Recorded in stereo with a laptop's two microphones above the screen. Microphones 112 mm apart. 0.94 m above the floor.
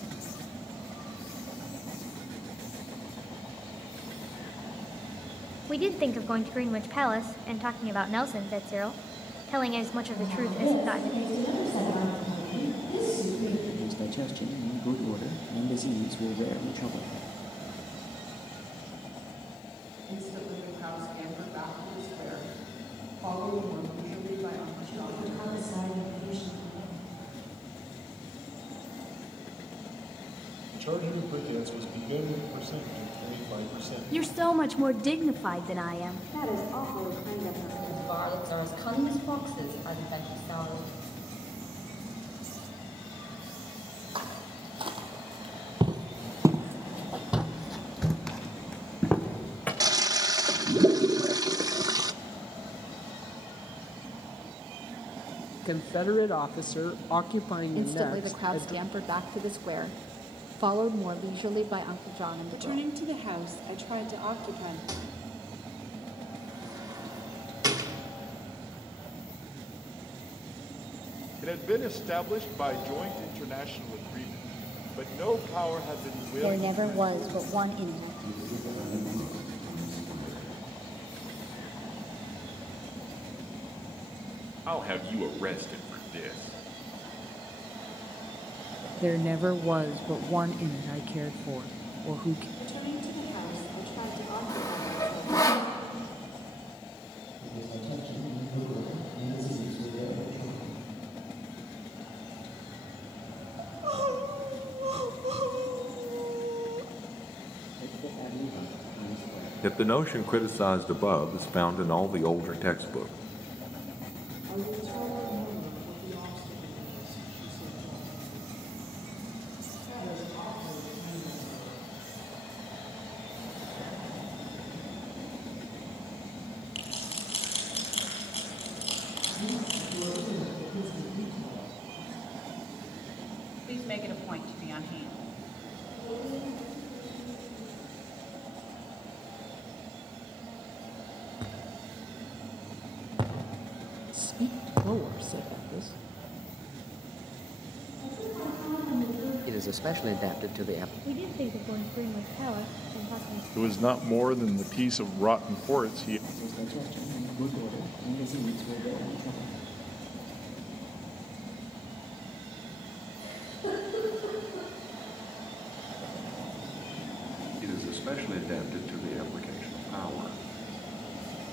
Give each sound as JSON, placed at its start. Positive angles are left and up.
{"t": 5.7, "sound": "a woman speaking", "side_deg": -5, "distance_m": 0.7}
{"t": 10.1, "sound": "a woman speaking", "side_deg": 85, "distance_m": 6.5}
{"t": 13.7, "sound": "a man speaking", "side_deg": 45, "distance_m": 1.6}
{"t": 20.1, "sound": "a woman speaking", "side_deg": -30, "distance_m": 7.0}
{"t": 24.8, "sound": "a woman speaking", "side_deg": -5, "distance_m": 8.5}
{"t": 30.7, "sound": "a man speaking", "side_deg": -85, "distance_m": 3.5}
{"t": 34.1, "sound": "a woman speaking", "side_deg": 0, "distance_m": 1.2}
{"t": 36.3, "sound": "a woman speaking", "side_deg": 35, "distance_m": 2.5}
{"t": 37.8, "sound": "a woman speaking", "side_deg": 45, "distance_m": 5.5}
{"t": 44.1, "sound": "footsteps", "side_deg": -55, "distance_m": 2.5}
{"t": 49.8, "sound": "a toilet flushing", "side_deg": -35, "distance_m": 0.5}
{"t": 55.6, "sound": "a woman speaking", "side_deg": 45, "distance_m": 0.6}
{"t": 57.8, "sound": "a woman speaking", "side_deg": -50, "distance_m": 0.7}
{"t": 62.5, "sound": "a woman speaking", "side_deg": -70, "distance_m": 1.9}
{"t": 64.9, "sound": "a rattle", "side_deg": -35, "distance_m": 1.0}
{"t": 71.4, "sound": "a man speaking", "side_deg": 5, "distance_m": 1.0}
{"t": 76.4, "sound": "a woman speaking", "side_deg": -65, "distance_m": 1.2}
{"t": 78.2, "sound": "a man speaking", "side_deg": -60, "distance_m": 7.5}
{"t": 84.7, "sound": "a man speaking", "side_deg": -15, "distance_m": 1.4}
{"t": 89.0, "sound": "a woman speaking", "side_deg": -15, "distance_m": 0.6}
{"t": 92.6, "sound": "a woman speaking", "side_deg": 55, "distance_m": 3.5}
{"t": 94.5, "sound": "sawing", "side_deg": 35, "distance_m": 1.8}
{"t": 97.4, "sound": "a man speaking", "side_deg": 85, "distance_m": 5.0}
{"t": 103.6, "sound": "crying", "side_deg": -85, "distance_m": 1.4}
{"t": 107.8, "sound": "a man speaking", "side_deg": 65, "distance_m": 2.0}
{"t": 109.6, "sound": "a man speaking", "side_deg": 20, "distance_m": 0.8}
{"t": 114.5, "sound": "a woman speaking", "side_deg": -75, "distance_m": 3.5}
{"t": 119.9, "sound": "a woman speaking", "side_deg": 80, "distance_m": 9.5}
{"t": 126.8, "sound": "keys jangling", "side_deg": 75, "distance_m": 6.0}
{"t": 129.3, "sound": "a woman speaking", "side_deg": 85, "distance_m": 8.0}
{"t": 133.7, "sound": "a woman speaking", "side_deg": 10, "distance_m": 6.0}
{"t": 135.9, "sound": "a woman speaking", "side_deg": 50, "distance_m": 6.5}
{"t": 141.4, "sound": "a thud", "side_deg": -45, "distance_m": 4.5}
{"t": 144.1, "sound": "a woman speaking", "side_deg": -50, "distance_m": 0.9}
{"t": 148.0, "sound": "a woman speaking", "side_deg": 30, "distance_m": 9.5}
{"t": 149.5, "sound": "a man speaking", "side_deg": -35, "distance_m": 0.8}
{"t": 151.1, "sound": "a woman speaking", "side_deg": -75, "distance_m": 0.8}
{"t": 153.6, "sound": "a man speaking", "side_deg": 5, "distance_m": 0.7}
{"t": 156.3, "sound": "a man speaking", "side_deg": 60, "distance_m": 1.7}
{"t": 163.2, "sound": "a giggle", "side_deg": 80, "distance_m": 9.5}
{"t": 167.6, "sound": "a man speaking", "side_deg": -15, "distance_m": 2.0}